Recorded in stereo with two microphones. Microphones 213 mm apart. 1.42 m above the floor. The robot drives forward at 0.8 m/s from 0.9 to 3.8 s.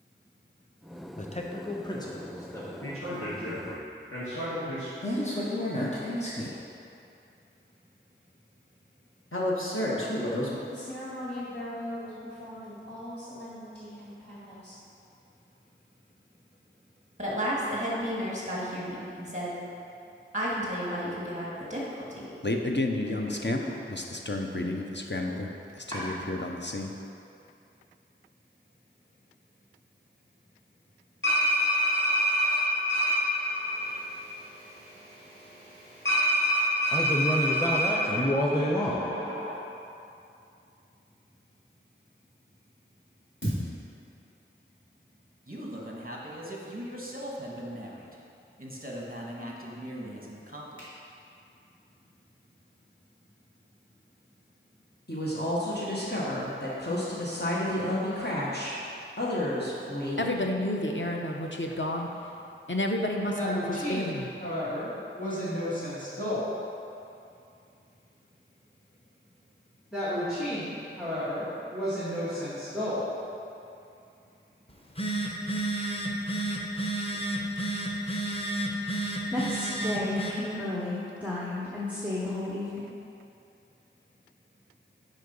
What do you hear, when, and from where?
1.2 s a man speaking: 35° left (ahead or behind), 0.6 m; by 2.7 s 15° left (ahead or behind), 1.7 m
2.8 s a man speaking: 85° left, 1.9 m; by 4.9 s 70° left (ahead or behind), 2.0 m
5.0 s a man speaking: 30° left (ahead or behind), 1.0 m
9.3 s a man speaking: 75° left (ahead or behind), 1.5 m
10.7 s a woman speaking: 55° left (ahead or behind), 2.5 m
17.2 s a woman speaking: 35° right (ahead or behind), 1.7 m
22.4 s a man speaking: 55° left (ahead or behind), 0.7 m
25.9 s chopping: 20° left (ahead or behind), 1.7 m
31.2 s typing on a keyboard: 70° left (ahead or behind), 2.5 m
36.9 s a man speaking: 15° left (ahead or behind), 0.6 m
43.4 s a thud: 65° left (ahead or behind), 2.5 m
45.5 s a man speaking: 45° right (ahead or behind), 1.3 m
50.8 s a finger snap: 65° left (ahead or behind), 2 m
55.1 s a woman speaking: 50° left (ahead or behind), 1.3 m
60.2 s a woman speaking: 65° left (ahead or behind), 0.7 m
63.3 s a woman speaking: 40° left (ahead or behind), 2.5 m
69.9 s a woman speaking: 5° right (ahead or behind), 1.6 m
74.7 s a phone buzzing: 25° left (ahead or behind), 0.7 m
79.3 s a woman speaking: 5° right (ahead or behind), 0.9 m